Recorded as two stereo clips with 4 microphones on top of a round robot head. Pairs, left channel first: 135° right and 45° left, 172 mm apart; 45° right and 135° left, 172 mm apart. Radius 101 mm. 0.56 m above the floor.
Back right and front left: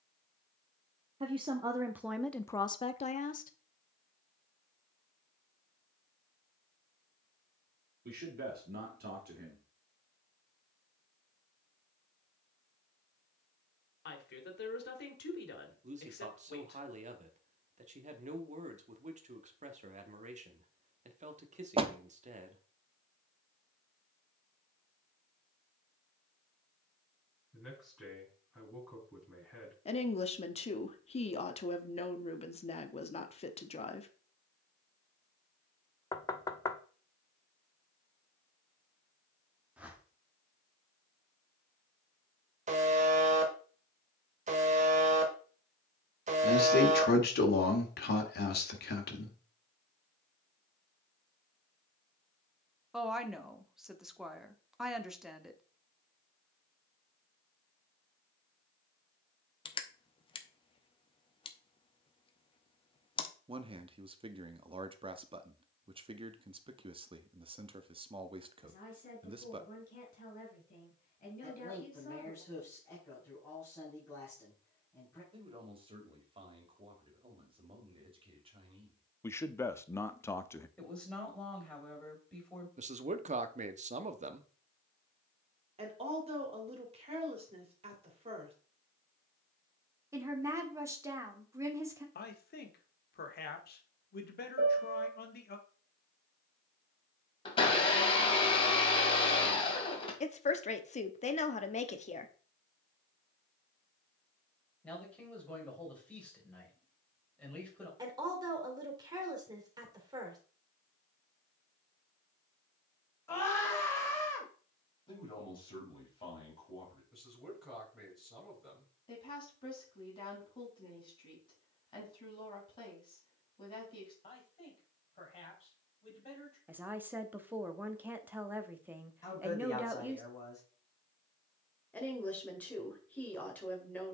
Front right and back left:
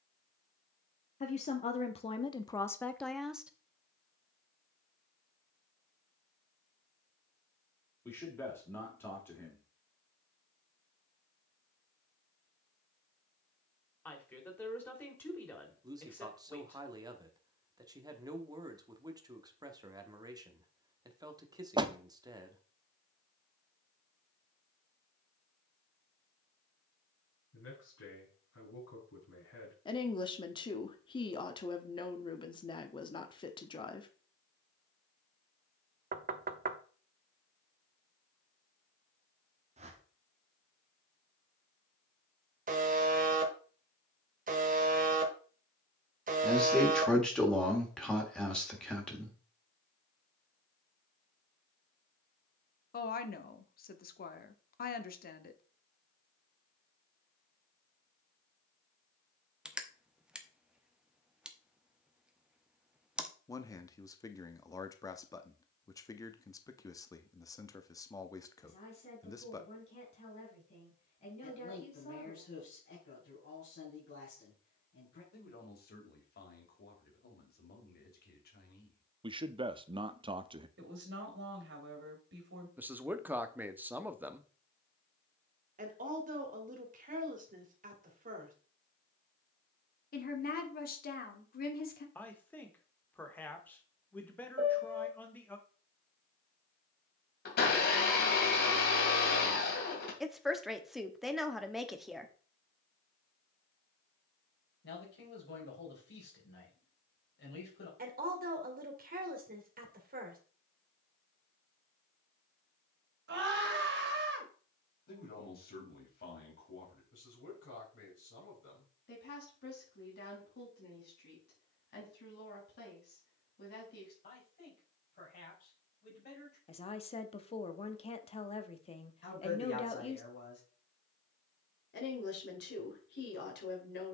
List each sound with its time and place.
1.2 s a woman speaking: 5° right, 0.9 m; by 3.5 s 140° right, 0.8 m
8.1 s a man speaking: 35° left, 2 m
14.1 s a woman speaking: 120° right, 1.8 m
15.8 s a man speaking: 75° left, 1.0 m
21.8 s a door slam: 85° left, 0.6 m
27.5 s a man speaking: 40° right, 5 m
29.9 s a woman speaking: 95° right, 0.9 m
36.1 s knocking: 155° left, 0.8 m
39.8 s a whoosh: 120° left, 1.4 m
42.7 s a buzzer: 95° left, 1.3 m
46.4 s a man speaking: 130° right, 1.6 m
52.9 s a woman speaking: 45° right, 1.0 m
59.6 s crushing: 145° right, 0.9 m
63.5 s a man speaking: 15° left, 0.7 m
68.6 s a woman speaking: 90° right, 4 m
71.4 s a man speaking: 60° right, 3.5 m
75.3 s a man speaking: 15° right, 2.5 m
79.2 s a man speaking: 160° left, 0.6 m
80.8 s a woman speaking: 140° left, 2.5 m
82.8 s a man speaking: 60° left, 0.7 m
85.8 s a woman speaking: 100° left, 2.5 m
90.1 s a woman speaking: 25° right, 1.8 m
92.2 s a man speaking: 120° right, 1.4 m
94.6 s a piano: 85° left, 2.5 m
97.5 s a blender: 75° right, 2.5 m
100.2 s a woman speaking: 135° right, 1.0 m
104.8 s a man speaking: 55° right, 4 m
108.0 s a woman speaking: 110° left, 2.5 m
113.3 s a scream: 145° left, 2.5 m
115.1 s a man speaking: 75° right, 4 m
117.1 s a man speaking: 45° right, 5.5 m
119.1 s a woman speaking: 75° right, 4 m
124.2 s a man speaking: 80° right, 5 m
126.7 s a woman speaking: 30° right, 0.9 m
129.2 s a man speaking: 65° right, 4.5 m
131.9 s a woman speaking: 55° right, 2.5 m